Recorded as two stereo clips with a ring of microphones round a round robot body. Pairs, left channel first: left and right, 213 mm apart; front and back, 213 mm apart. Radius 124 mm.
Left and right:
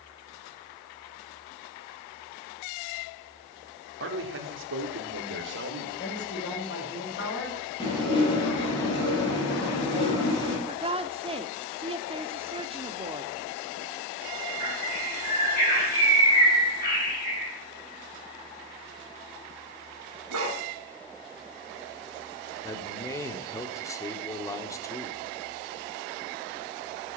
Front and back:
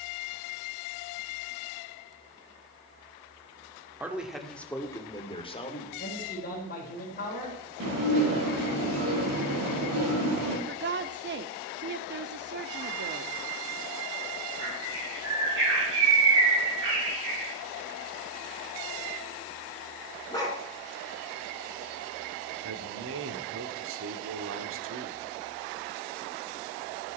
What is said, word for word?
Hardly had he spoken when there sounded and speed on my healing power. For God's sake, see if there's a surgeon aboard. That may help to save your lives too.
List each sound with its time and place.
4.0 s a man speaking: 100° right, 2.0 m; by 5.9 s 55° right, 2.5 m
6.0 s a man speaking: 50° left, 3.5 m
7.8 s dishes clattering: 160° left, 6.5 m
10.7 s a woman speaking: 150° right, 1.1 m
14.6 s a bird: 140° left, 7 m
20.3 s a dog barking: 75° right, 3 m
22.6 s a man speaking: 165° left, 1.5 m